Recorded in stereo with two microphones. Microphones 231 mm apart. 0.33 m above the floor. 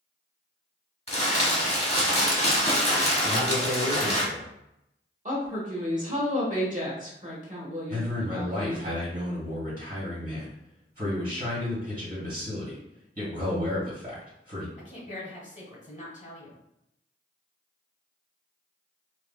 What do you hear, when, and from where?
1.1 s crumpling: 25° left (ahead or behind), 1.1 m
3.2 s a man speaking: 40° right (ahead or behind), 1.7 m
5.2 s a woman speaking: 35° right (ahead or behind), 1.0 m
7.9 s a man speaking: 40° right (ahead or behind), 1.8 m
14.8 s a woman speaking: 30° left (ahead or behind), 1.0 m